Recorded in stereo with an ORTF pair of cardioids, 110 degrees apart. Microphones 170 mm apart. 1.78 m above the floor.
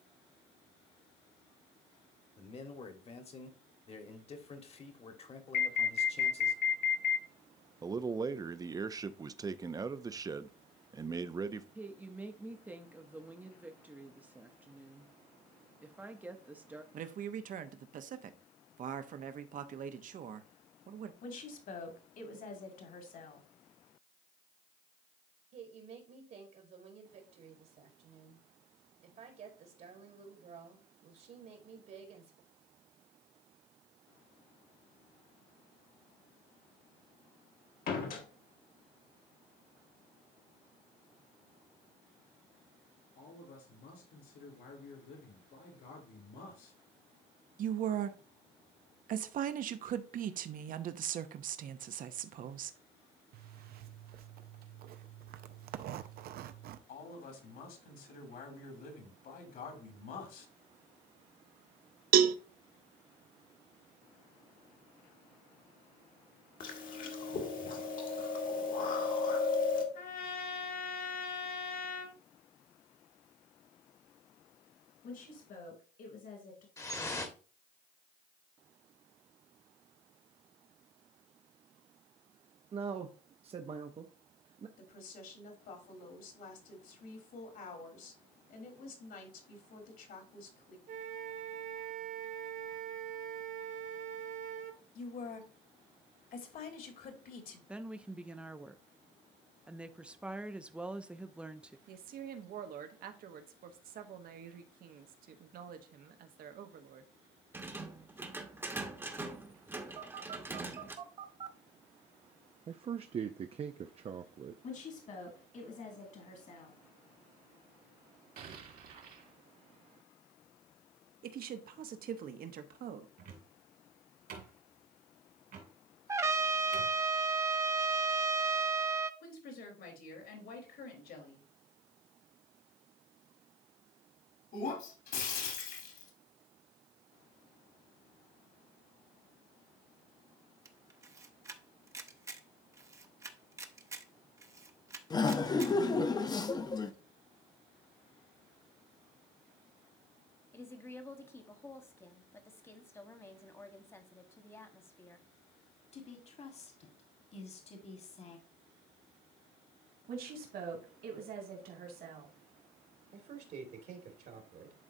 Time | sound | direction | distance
2.4 | a man speaking | 40° left | 1.5 m
5.5 | an alarm | 65° left | 0.8 m
7.8 | a man speaking | 20° right | 0.5 m
11.8 | a woman speaking | 10° right | 0.8 m
16.9 | a man speaking | 50° right | 0.9 m
21.2 | a woman speaking | 55° left | 2 m
25.5 | a woman speaking | 55° right | 1.9 m
37.9 | a door slam | 60° left | 1.7 m
43.1 | a man speaking | 70° left | 4 m
47.6 | a woman speaking | 55° right | 0.7 m
53.3 | a zipper | 65° right | 0.6 m
56.9 | a man speaking | 65° left | 2.5 m
62.1 | a cowbell | 65° right | 0.6 m
66.6 | chewing | 55° left | 1.7 m
70.0 | a trumpet | 65° left | 3.5 m
75.0 | a woman speaking | 60° left | 3 m
76.8 | dripping | 20° left | 1.2 m
82.7 | a man speaking | 35° right | 0.7 m
84.8 | a woman speaking | 65° left | 3 m
90.9 | a flute | 50° right | 0.9 m
95.0 | a woman speaking | 60° left | 2 m
97.7 | a woman speaking | 5° right | 0.5 m
101.9 | a woman speaking | 65° right | 1.1 m
107.5 | a rattle | 15° right | 1.1 m
110.0 | a phone buzzing | 40° right | 1.3 m
112.7 | a man speaking | 35° right | 0.5 m
114.6 | a woman speaking | 50° left | 2 m
118.4 | an explosion | 60° right | 1.7 m
121.2 | a woman speaking | 60° right | 1.1 m
123.2 | a cupboard door | 60° right | 2.5 m
126.1 | a trumpet | 15° right | 0.6 m
129.2 | a woman speaking | 70° left | 4 m
134.5 | breaking glass | 65° left | 3 m
140.7 | a camera shutter | 15° right | 0.8 m
145.1 | laughter | 25° left | 0.8 m
150.5 | a woman speaking | 15° left | 1.4 m
155.9 | a woman speaking | 40° left | 1.7 m
160.1 | a woman speaking | 65° right | 2.5 m
163.1 | a man speaking | 65° right | 2 m